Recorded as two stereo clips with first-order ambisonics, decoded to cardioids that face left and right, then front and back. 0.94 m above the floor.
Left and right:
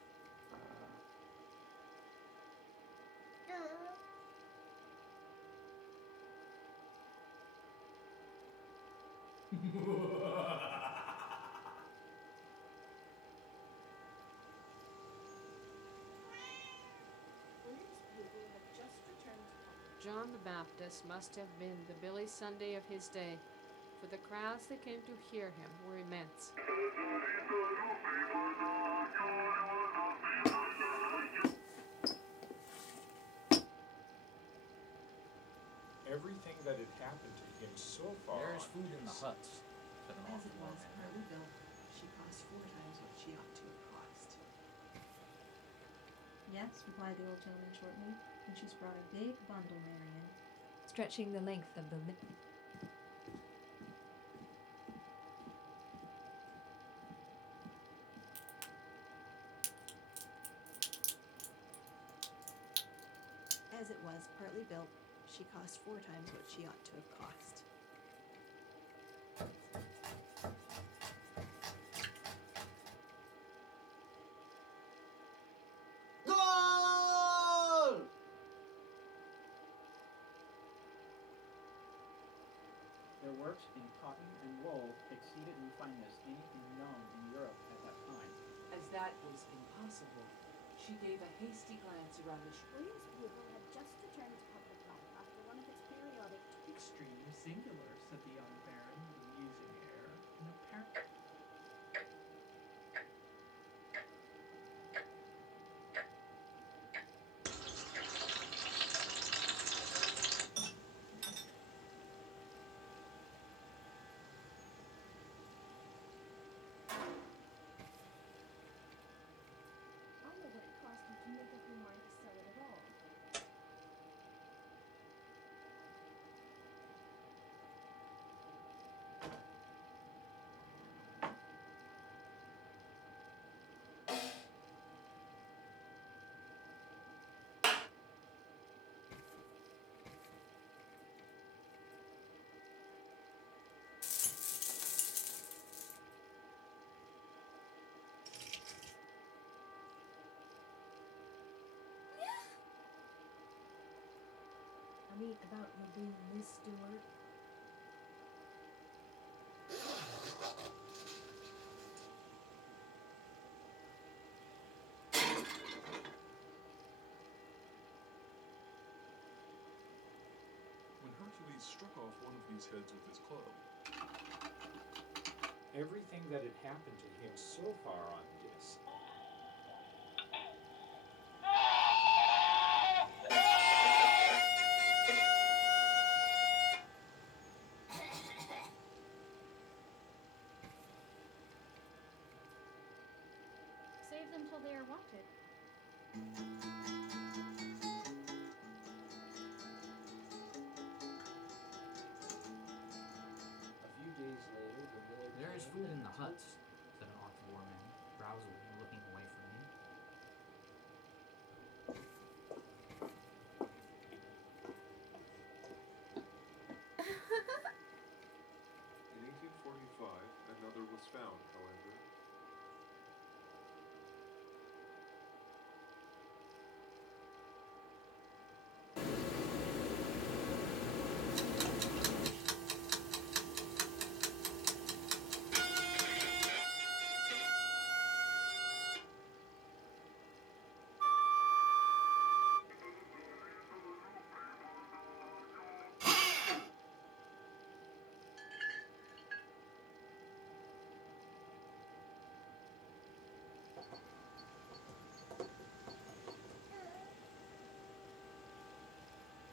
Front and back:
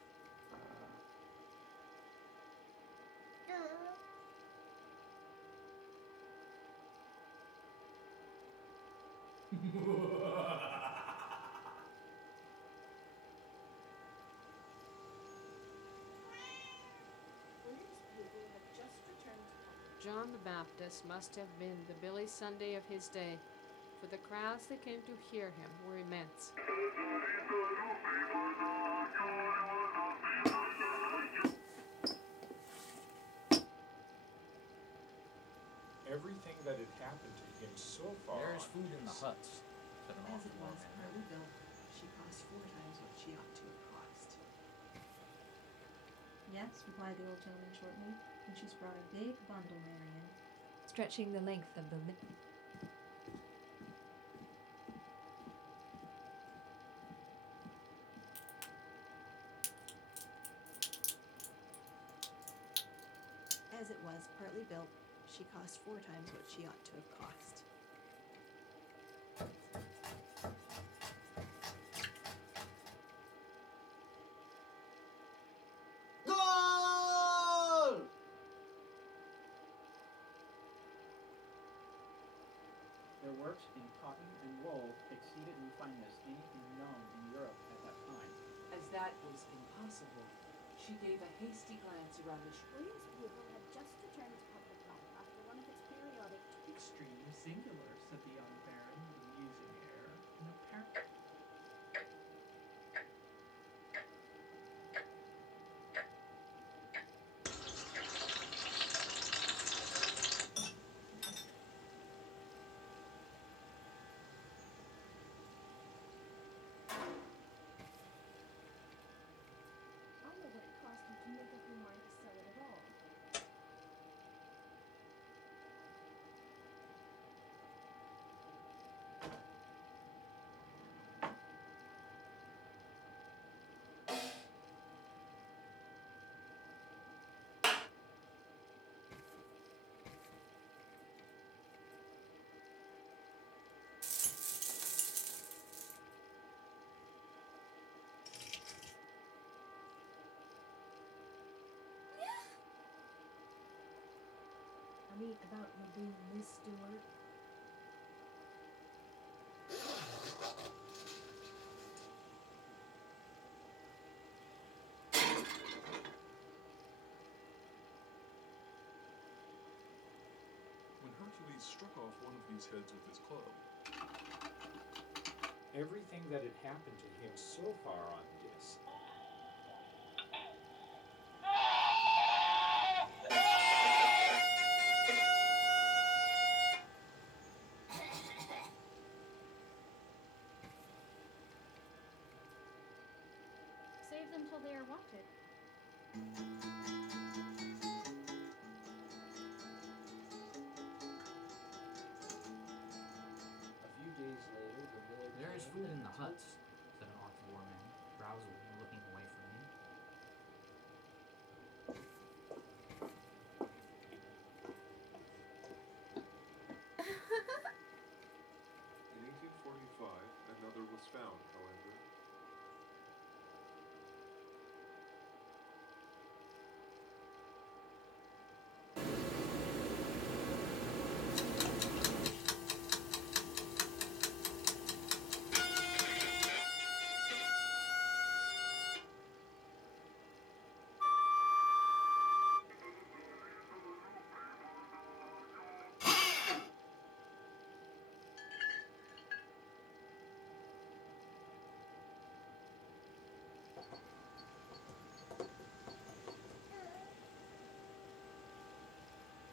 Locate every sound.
0.5 s boiling: 115° right, 0.8 m
3.5 s a child speaking: straight behind, 0.9 m
9.5 s laughter: 135° left, 1.0 m
16.2 s a cat meowing: 65° right, 1.7 m
17.6 s a woman speaking: 80° right, 2.5 m
20.0 s a woman speaking: 25° right, 0.5 m
26.6 s singing: 60° right, 3 m
30.4 s a squeak: 100° left, 0.7 m
36.0 s a man speaking: 115° left, 1.5 m
38.3 s a man speaking: 20° right, 0.8 m
40.2 s a woman speaking: 50° right, 2.5 m
46.5 s a woman speaking: 100° left, 1.7 m
50.9 s a woman speaking: 155° left, 0.6 m
52.2 s footsteps: 60° left, 1.0 m; by 58.2 s 85° right, 3 m
58.4 s a crack: 90° right, 1.3 m
63.7 s a woman speaking: 60° left, 0.6 m
69.4 s chopping: 95° right, 1.9 m
72.0 s dripping: 75° right, 2.5 m
76.2 s a shout: 70° right, 3 m
83.2 s a man speaking: 110° left, 1.6 m
88.7 s a woman speaking: 100° right, 1.5 m
92.7 s a woman speaking: 80° left, 0.5 m
96.7 s a woman speaking: 155° left, 1.8 m
100.9 s ticking: 75° right, 3 m
107.5 s frying: 80° right, 3 m
110.6 s a rattle: 80° right, 2.5 m
116.9 s a gunshot: 85° right, 2.5 m
120.2 s a woman speaking: 120° right, 1.0 m
123.3 s tearing paper: 30° right, 0.9 m
129.2 s a drawer: 130° right, 0.6 m
134.1 s a snare drum: 95° left, 1.1 m
137.6 s a clap: 115° right, 0.8 m
144.0 s a rattle: 135° left, 0.8 m
148.2 s crumpling: 60° right, 2.5 m
152.1 s a gasp: 115° left, 1.6 m
155.1 s a woman speaking: 90° left, 1.0 m
159.7 s a zipper: 50° right, 3 m
165.1 s breaking glass: 155° right, 0.6 m
171.0 s a man speaking: 40° right, 0.9 m
173.8 s typing on a keyboard: 75° right, 2.5 m
175.7 s a man speaking: 45° right, 2.5 m
178.9 s a baby crying: 95° left, 1.2 m
183.3 s a violin: 120° left, 1.8 m
187.9 s a cough: 165° right, 1.0 m
194.0 s a woman speaking: 75° right, 0.9 m
196.1 s a guitar: 75° right, 3.5 m
198.6 s a guitar: 105° left, 2.0 m
203.8 s a man speaking: 60° right, 2.5 m
205.3 s a man speaking: 90° left, 1.4 m
211.5 s footsteps: 120° left, 2 m; by 216.8 s 55° right, 1.3 m
217.0 s a giggle: 100° right, 0.9 m
219.1 s a man speaking: 130° left, 1.6 m
229.0 s a hiss: 135° left, 1.5 m
231.3 s ticking: 40° right, 1.4 m
235.5 s a violin: 75° right, 3 m
241.0 s a flute: 90° right, 0.5 m
242.7 s singing: 135° left, 1.4 m
246.0 s a drill: 60° right, 3 m
248.4 s a clink: 15° right, 0.8 m
253.8 s keys jangling: 45° right, 2.0 m
256.7 s a child speaking: 45° right, 2 m